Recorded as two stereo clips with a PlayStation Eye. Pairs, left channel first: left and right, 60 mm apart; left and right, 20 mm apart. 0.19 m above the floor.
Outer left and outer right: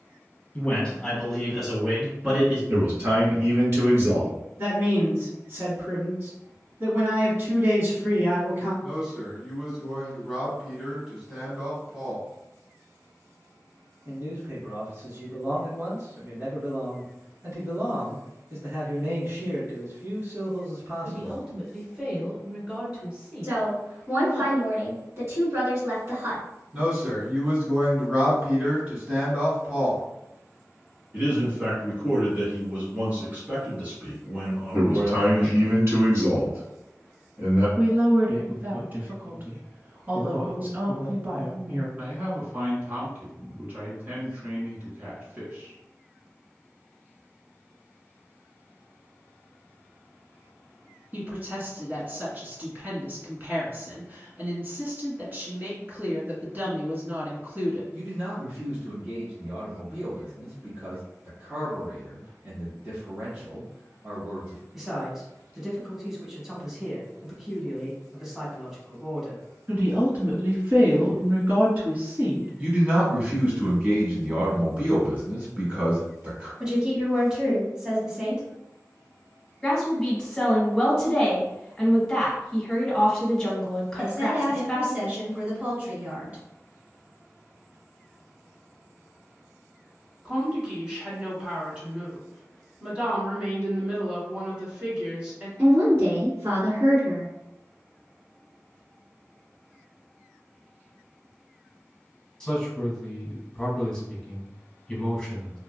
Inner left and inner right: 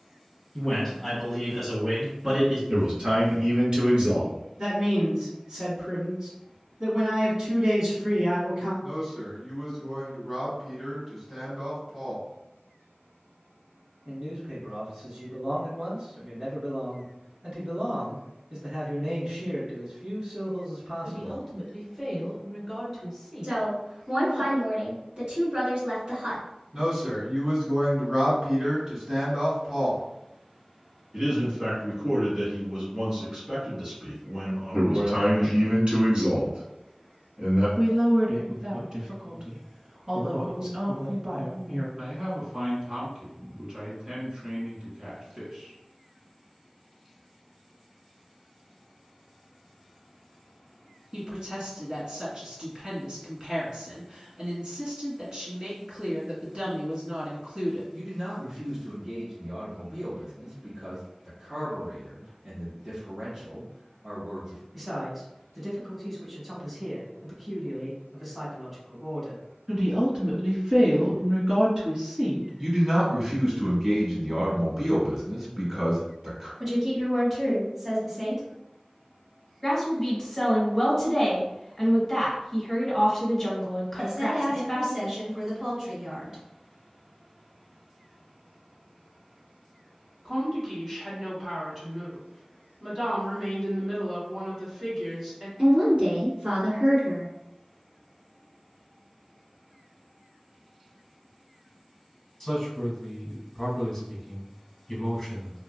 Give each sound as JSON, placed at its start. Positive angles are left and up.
{"t": 0.6, "sound": "a man speaking", "side_deg": 25, "distance_m": 1.3}
{"t": 2.7, "sound": "a man speaking", "side_deg": -45, "distance_m": 1.7}
{"t": 4.6, "sound": "a man speaking", "side_deg": -40, "distance_m": 1.7}
{"t": 8.8, "sound": "a man speaking", "side_deg": -10, "distance_m": 1.1}
{"t": 14.1, "sound": "a man speaking", "side_deg": -45, "distance_m": 2.0}
{"t": 21.0, "sound": "a woman speaking", "side_deg": -15, "distance_m": 1.5}
{"t": 23.4, "sound": "a woman speaking", "side_deg": -50, "distance_m": 2.0}
{"t": 26.7, "sound": "a man speaking", "side_deg": -30, "distance_m": 1.2}
{"t": 31.1, "sound": "a man speaking", "side_deg": -25, "distance_m": 1.1}
{"t": 34.7, "sound": "a man speaking", "side_deg": -50, "distance_m": 1.6}
{"t": 37.8, "sound": "a woman speaking", "side_deg": -35, "distance_m": 1.8}
{"t": 42.0, "sound": "a man speaking", "side_deg": -40, "distance_m": 1.9}
{"t": 51.1, "sound": "a woman speaking", "side_deg": -35, "distance_m": 2.0}
{"t": 57.9, "sound": "a man speaking", "side_deg": -30, "distance_m": 1.5}
{"t": 64.7, "sound": "a man speaking", "side_deg": -5, "distance_m": 1.0}
{"t": 69.7, "sound": "a woman speaking", "side_deg": -40, "distance_m": 2.0}
{"t": 72.6, "sound": "a man speaking", "side_deg": -25, "distance_m": 1.1}
{"t": 76.6, "sound": "a woman speaking", "side_deg": -15, "distance_m": 1.0}
{"t": 79.6, "sound": "a woman speaking", "side_deg": 5, "distance_m": 1.2}
{"t": 84.0, "sound": "a woman speaking", "side_deg": -25, "distance_m": 1.3}
{"t": 90.2, "sound": "a woman speaking", "side_deg": -20, "distance_m": 1.3}
{"t": 95.6, "sound": "a woman speaking", "side_deg": -50, "distance_m": 2.0}
{"t": 102.4, "sound": "a man speaking", "side_deg": 10, "distance_m": 1.4}